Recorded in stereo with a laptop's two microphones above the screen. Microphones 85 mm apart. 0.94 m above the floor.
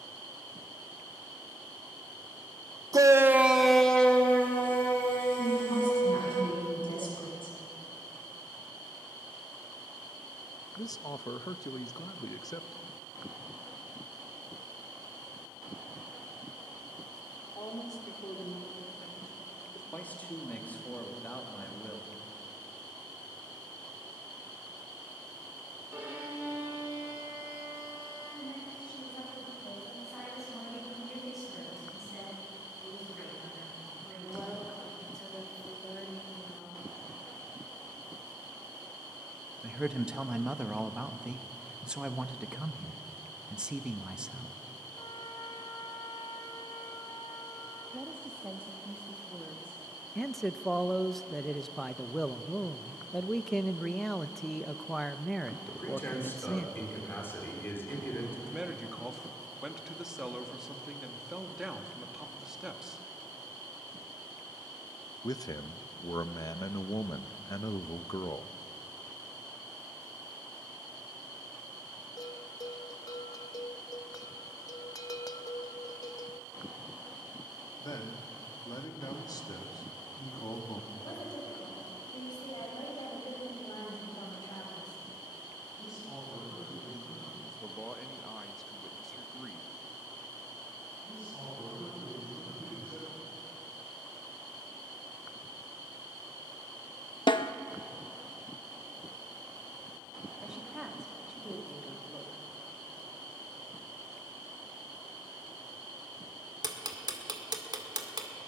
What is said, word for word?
This offer Hercules gladly accepted. Almost before the moment. Twice two makes four without my will. I heard him tell my mother all about thee, and so I wanted to come here and see thee myself. What is the sense of Lucy's words? Hence it follows that it is by the will alone that we can in reality acquire merit or commit sin. Incapacity is impudent. Merodukov went to the cellar for something and fell down from the top of the steps. With him were a man and a woman and a little girl. Then, letting down the steps, he called home. The law any eyes to witness your grief. As she passed, she gave me a look.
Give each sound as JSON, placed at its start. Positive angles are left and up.
{"t": 2.9, "sound": "a shout", "side_deg": -45, "distance_m": 0.9}
{"t": 5.4, "sound": "a woman speaking", "side_deg": 90, "distance_m": 6.5}
{"t": 10.8, "sound": "a man speaking", "side_deg": 50, "distance_m": 0.7}
{"t": 17.6, "sound": "a woman speaking", "side_deg": 50, "distance_m": 2.5}
{"t": 19.9, "sound": "a man speaking", "side_deg": 20, "distance_m": 1.7}
{"t": 25.9, "sound": "a violin", "side_deg": -30, "distance_m": 6.0}
{"t": 28.4, "sound": "a woman speaking", "side_deg": 70, "distance_m": 5.0}
{"t": 30.0, "sound": "a woman speaking", "side_deg": -5, "distance_m": 9.0}
{"t": 34.2, "sound": "a woman speaking", "side_deg": 5, "distance_m": 3.5}
{"t": 39.6, "sound": "a man speaking", "side_deg": -10, "distance_m": 1.1}
{"t": 45.0, "sound": "a trumpet", "side_deg": 75, "distance_m": 4.5}
{"t": 47.9, "sound": "a woman speaking", "side_deg": -20, "distance_m": 1.1}
{"t": 50.1, "sound": "a man speaking", "side_deg": 5, "distance_m": 0.7}
{"t": 55.7, "sound": "a man speaking", "side_deg": 25, "distance_m": 3.0}
{"t": 58.5, "sound": "a man speaking", "side_deg": -5, "distance_m": 1.8}
{"t": 65.2, "sound": "a man speaking", "side_deg": 50, "distance_m": 0.6}
{"t": 72.2, "sound": "a bell", "side_deg": 50, "distance_m": 0.7}
{"t": 77.8, "sound": "a man speaking", "side_deg": 55, "distance_m": 1.9}
{"t": 80.9, "sound": "a woman speaking", "side_deg": 60, "distance_m": 5.5}
{"t": 85.8, "sound": "a man speaking", "side_deg": -5, "distance_m": 9.0}
{"t": 87.4, "sound": "a man speaking", "side_deg": 5, "distance_m": 1.3}
{"t": 91.0, "sound": "a man speaking", "side_deg": -35, "distance_m": 8.0}
{"t": 97.3, "sound": "a snare drum", "side_deg": 70, "distance_m": 0.7}
{"t": 100.4, "sound": "a woman speaking", "side_deg": -5, "distance_m": 1.9}
{"t": 106.6, "sound": "ticking", "side_deg": -55, "distance_m": 2.0}